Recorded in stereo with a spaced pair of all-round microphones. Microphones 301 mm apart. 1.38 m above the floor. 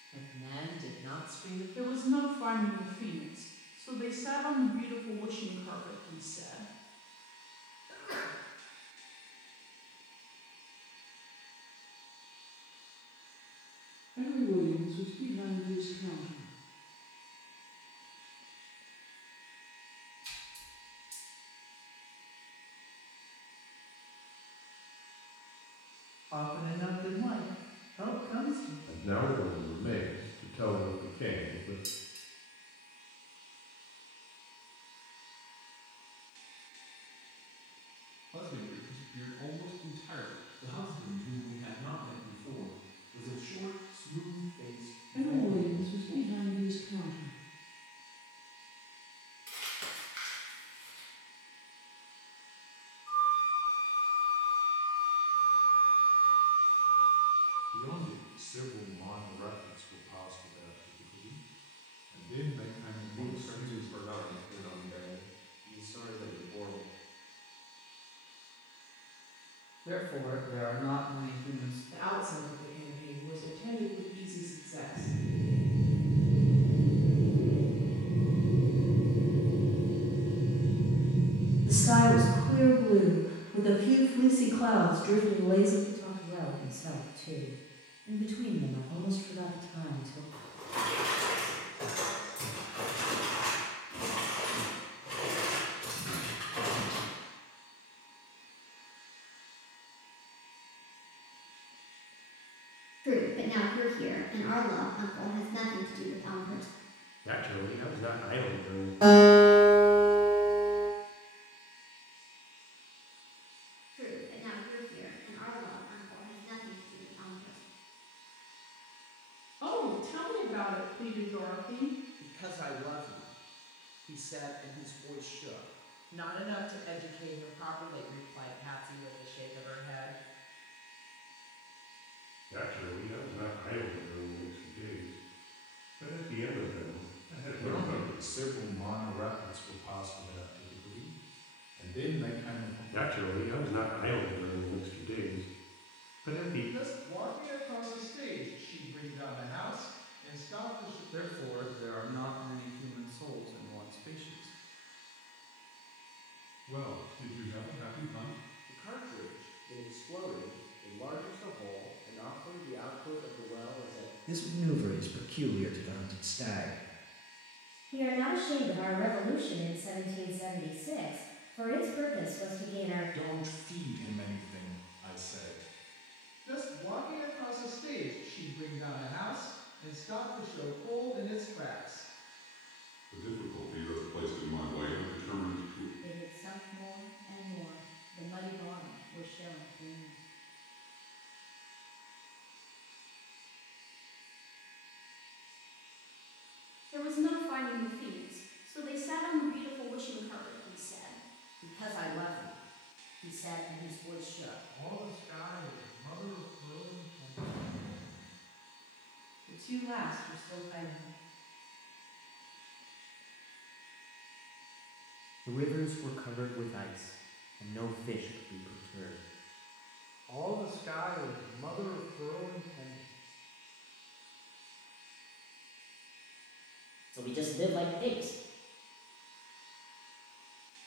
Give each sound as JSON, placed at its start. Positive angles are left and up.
{"t": 0.1, "sound": "a woman speaking", "side_deg": -5, "distance_m": 1.4}
{"t": 1.8, "sound": "a woman speaking", "side_deg": 0, "distance_m": 1.0}
{"t": 7.9, "sound": "a sneeze", "side_deg": 45, "distance_m": 0.8}
{"t": 14.2, "sound": "a woman speaking", "side_deg": -10, "distance_m": 1.2}
{"t": 20.2, "sound": "a splash", "side_deg": -45, "distance_m": 0.8}
{"t": 26.3, "sound": "a woman speaking", "side_deg": -10, "distance_m": 1.7}
{"t": 28.9, "sound": "a man speaking", "side_deg": 60, "distance_m": 0.5}
{"t": 31.9, "sound": "dishes clattering", "side_deg": -30, "distance_m": 0.6}
{"t": 38.3, "sound": "a man speaking", "side_deg": -25, "distance_m": 1.5}
{"t": 40.6, "sound": "a man speaking", "side_deg": -40, "distance_m": 1.3}
{"t": 45.1, "sound": "a woman speaking", "side_deg": -30, "distance_m": 1.3}
{"t": 49.5, "sound": "crumpling", "side_deg": -65, "distance_m": 1.2}
{"t": 53.1, "sound": "a flute", "side_deg": -40, "distance_m": 1.8}
{"t": 57.7, "sound": "a man speaking", "side_deg": -70, "distance_m": 0.8}
{"t": 63.0, "sound": "a man speaking", "side_deg": -5, "distance_m": 1.1}
{"t": 69.8, "sound": "a man speaking", "side_deg": 15, "distance_m": 1.6}
{"t": 71.9, "sound": "a woman speaking", "side_deg": -35, "distance_m": 1.8}
{"t": 74.9, "sound": "breathing", "side_deg": -15, "distance_m": 1.7}
{"t": 81.7, "sound": "a woman speaking", "side_deg": -10, "distance_m": 1.3}
{"t": 85.8, "sound": "a woman speaking", "side_deg": -50, "distance_m": 1.6}
{"t": 90.3, "sound": "a drawer", "side_deg": 5, "distance_m": 1.6}
{"t": 96.0, "sound": "a gunshot", "side_deg": -45, "distance_m": 1.1}
{"t": 103.0, "sound": "a woman speaking", "side_deg": 20, "distance_m": 0.8}
{"t": 107.2, "sound": "a man speaking", "side_deg": 50, "distance_m": 0.5}
{"t": 109.0, "sound": "a guitar", "side_deg": -15, "distance_m": 1.8}
{"t": 114.0, "sound": "a woman speaking", "side_deg": -40, "distance_m": 1.6}
{"t": 119.6, "sound": "a woman speaking", "side_deg": 40, "distance_m": 0.7}
{"t": 122.2, "sound": "a woman speaking", "side_deg": -35, "distance_m": 0.6}
{"t": 126.1, "sound": "a woman speaking", "side_deg": -50, "distance_m": 0.6}
{"t": 132.5, "sound": "a man speaking", "side_deg": -30, "distance_m": 1.7}
{"t": 137.6, "sound": "a man speaking", "side_deg": 0, "distance_m": 1.2}
{"t": 142.9, "sound": "a man speaking", "side_deg": 65, "distance_m": 0.6}
{"t": 146.7, "sound": "a woman speaking", "side_deg": -45, "distance_m": 1.0}
{"t": 151.1, "sound": "a man speaking", "side_deg": -55, "distance_m": 0.6}
{"t": 156.7, "sound": "a man speaking", "side_deg": 55, "distance_m": 0.8}
{"t": 158.7, "sound": "a man speaking", "side_deg": 10, "distance_m": 0.6}
{"t": 164.3, "sound": "a man speaking", "side_deg": -30, "distance_m": 0.5}
{"t": 167.9, "sound": "a woman speaking", "side_deg": 5, "distance_m": 1.7}
{"t": 173.1, "sound": "a man speaking", "side_deg": -35, "distance_m": 0.7}
{"t": 176.5, "sound": "a woman speaking", "side_deg": 55, "distance_m": 1.1}
{"t": 183.1, "sound": "a man speaking", "side_deg": 35, "distance_m": 1.1}
{"t": 186.0, "sound": "a woman speaking", "side_deg": -10, "distance_m": 1.8}
{"t": 196.9, "sound": "a woman speaking", "side_deg": 0, "distance_m": 1.3}
{"t": 201.6, "sound": "a woman speaking", "side_deg": -80, "distance_m": 0.6}
{"t": 204.7, "sound": "a man speaking", "side_deg": -65, "distance_m": 1.0}
{"t": 207.4, "sound": "an explosion", "side_deg": 10, "distance_m": 0.6}
{"t": 209.5, "sound": "a woman speaking", "side_deg": 60, "distance_m": 1.1}
{"t": 215.5, "sound": "a man speaking", "side_deg": 5, "distance_m": 0.5}
{"t": 220.3, "sound": "a man speaking", "side_deg": -10, "distance_m": 0.7}
{"t": 227.1, "sound": "a man speaking", "side_deg": 5, "distance_m": 1.1}